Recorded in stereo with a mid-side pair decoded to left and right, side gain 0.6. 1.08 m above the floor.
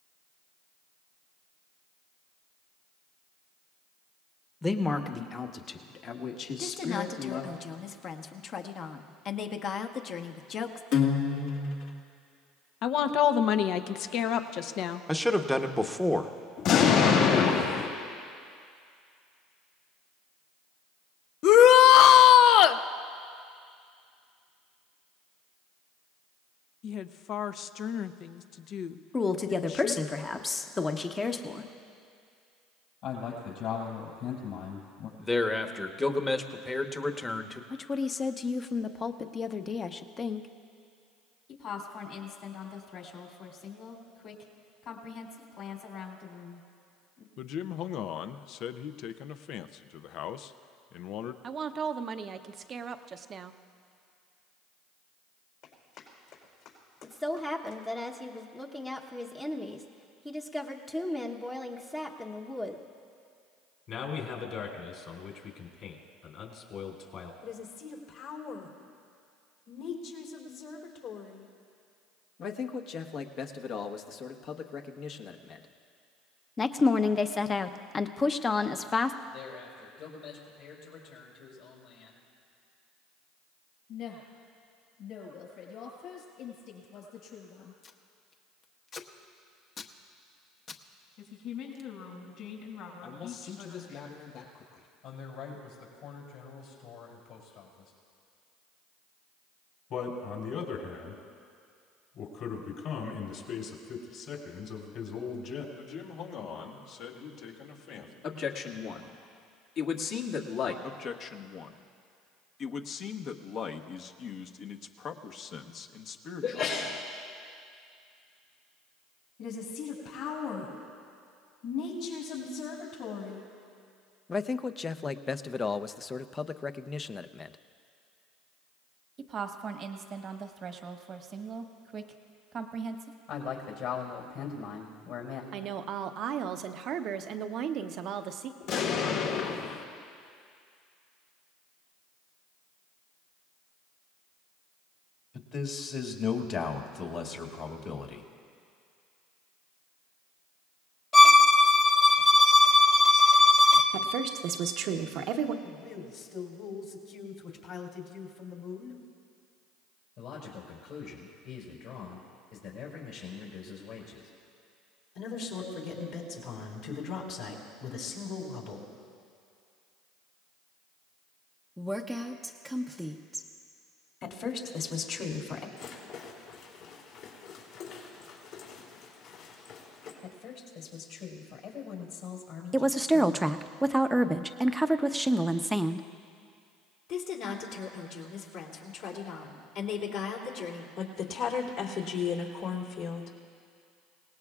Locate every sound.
4.6 s a man speaking: 15° left, 1.1 m; by 7.6 s 65° left, 2 m
6.6 s a woman speaking: 45° left, 1.2 m
10.9 s a guitar: 70° left, 1.9 m
12.8 s a woman speaking: 60° left, 0.8 m
15.1 s a man speaking: straight ahead, 0.9 m
16.6 s an explosion: 65° left, 5.5 m
21.4 s a shout: 65° left, 0.6 m
26.8 s a woman speaking: 55° left, 0.7 m
29.1 s a woman speaking: 20° left, 0.9 m
33.0 s a man speaking: 60° left, 7 m
35.2 s a man speaking: 15° left, 1.1 m
37.7 s a woman speaking: 30° left, 0.9 m
41.5 s a woman speaking: 55° left, 3.5 m
47.4 s a man speaking: 60° left, 0.5 m
51.4 s a woman speaking: 40° right, 0.7 m
55.6 s running footsteps: 70° left, 5 m
57.0 s a woman speaking: 10° left, 1.0 m
63.9 s a man speaking: 55° left, 3.5 m
67.4 s a woman speaking: 65° left, 3.5 m
72.4 s a man speaking: 55° left, 1.2 m
76.6 s a woman speaking: 25° left, 0.9 m
79.3 s a man speaking: 70° left, 5 m
83.9 s a woman speaking: 60° left, 5.5 m
87.8 s tape being pulled: 40° left, 0.9 m
91.2 s a woman speaking: 65° left, 6.5 m
93.0 s a man speaking: 55° left, 5 m
95.0 s a man speaking: 70° left, 6 m
99.9 s a man speaking: 55° left, 4 m
105.8 s a man speaking: 70° left, 2.5 m
108.2 s a man speaking: 60° left, 1.9 m
110.8 s a man speaking: 50° left, 1.1 m
116.4 s a sneeze: 60° left, 3 m
119.4 s a woman speaking: 65° left, 6 m
124.3 s a man speaking: 25° left, 0.6 m
129.2 s a woman speaking: 40° right, 1.1 m
133.3 s a man speaking: 65° left, 4.5 m
135.5 s a woman speaking: 55° right, 0.8 m
138.6 s an explosion: 70° left, 1.7 m
145.3 s a man speaking: 45° left, 2.0 m
151.1 s a violin: 20° left, 1.4 m
153.9 s a woman speaking: 65° right, 1.0 m
155.6 s a man speaking: 55° left, 3 m
160.2 s a man speaking: 65° left, 4.5 m
165.2 s a man speaking: 65° left, 4 m
171.8 s a woman speaking: straight ahead, 0.7 m
174.2 s a woman speaking: 50° left, 2.5 m
175.8 s a rattle: 70° left, 4 m
180.2 s a woman speaking: 65° left, 4.5 m
182.7 s a woman speaking: 5° right, 0.7 m
187.1 s a woman speaking: 70° left, 3 m
191.0 s a woman speaking: 60° left, 3 m